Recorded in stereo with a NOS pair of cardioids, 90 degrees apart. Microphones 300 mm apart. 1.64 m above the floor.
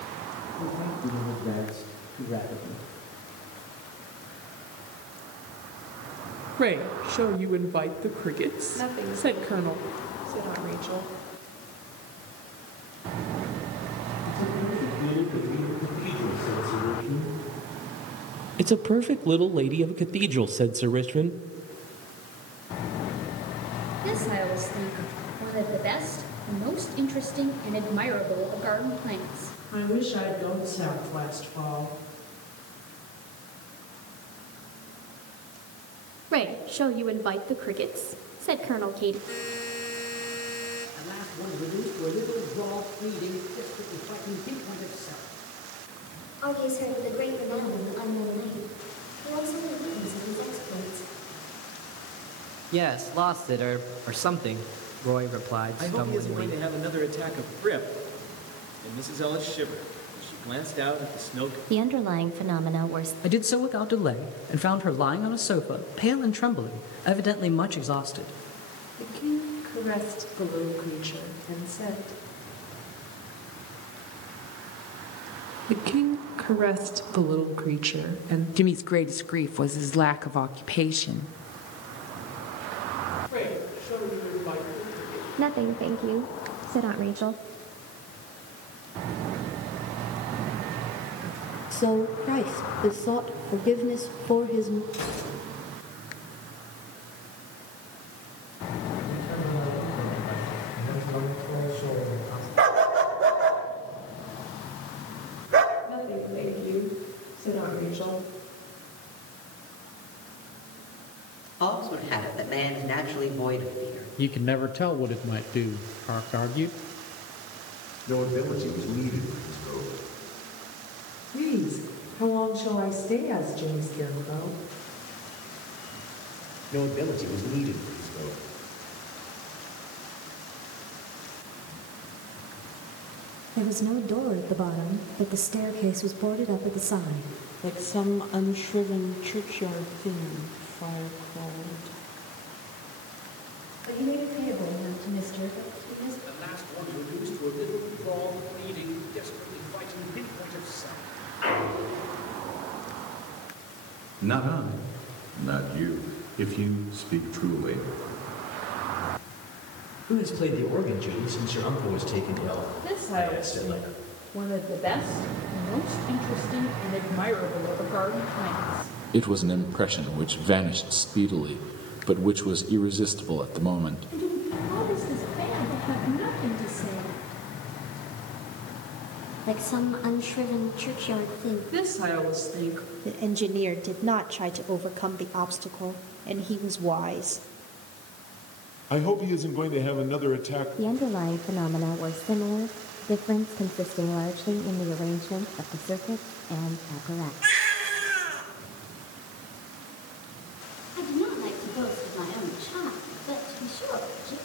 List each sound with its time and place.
0.6 s a man speaking: 35° left, 3.5 m
6.6 s a woman speaking: 35° right, 1.3 m
8.8 s a woman speaking: 70° right, 2.5 m
14.3 s a man speaking: 65° left, 3 m
18.6 s a man speaking: 25° right, 0.7 m
24.0 s a woman speaking: 30° right, 2.5 m
29.7 s a woman speaking: 70° left, 5 m
36.3 s a woman speaking: 55° right, 1.3 m
39.3 s a buzzer: 35° left, 3.5 m
41.0 s a man speaking: 65° left, 3 m
46.4 s a woman speaking: 50° left, 7.5 m
52.7 s a man speaking: 65° right, 1.0 m
55.8 s a man speaking: 40° right, 2 m
61.7 s a woman speaking: 70° right, 1.1 m
63.2 s a man speaking: 50° left, 1.0 m
69.0 s a woman speaking: 45° left, 3.5 m
75.7 s a woman speaking: 60° right, 1.3 m
78.6 s a woman speaking: 50° left, 0.6 m
83.3 s a woman speaking: 60° left, 6.5 m
85.4 s a woman speaking: 50° right, 0.7 m
91.7 s a woman speaking: 25° left, 1.9 m
94.9 s a gunshot: 60° left, 5.5 m
99.1 s a man speaking: 45° left, 6.5 m
102.6 s a dog barking: 45° right, 3.5 m
105.8 s a woman speaking: 70° left, 6 m
111.6 s a man speaking: 45° left, 4 m
114.2 s a man speaking: 35° left, 0.6 m
118.1 s a man speaking: 60° left, 7.5 m
121.3 s a woman speaking: 35° left, 4 m
126.7 s a man speaking: 30° left, 4 m
133.6 s a woman speaking: 60° right, 1.7 m
137.6 s a woman speaking: 20° left, 1.8 m
143.9 s a woman speaking: 70° left, 7 m
146.3 s a man speaking: 50° left, 5.5 m
151.4 s a clunk: 50° left, 6 m
154.2 s a man speaking: 65° right, 2.5 m
160.1 s a man speaking: 65° left, 4.5 m
162.8 s a woman speaking: 15° left, 2.5 m
169.1 s a man speaking: 15° right, 1.1 m
174.1 s a woman speaking: 30° left, 3.5 m
179.5 s a woman speaking: 65° left, 2 m
181.7 s a woman speaking: 50° right, 3 m
183.1 s a woman speaking: 20° right, 0.9 m
188.9 s a man speaking: 20° left, 1.3 m
190.8 s a woman speaking: 10° left, 0.8 m
197.4 s a baby crying: 45° right, 3.5 m
201.0 s a woman speaking: 70° left, 5.5 m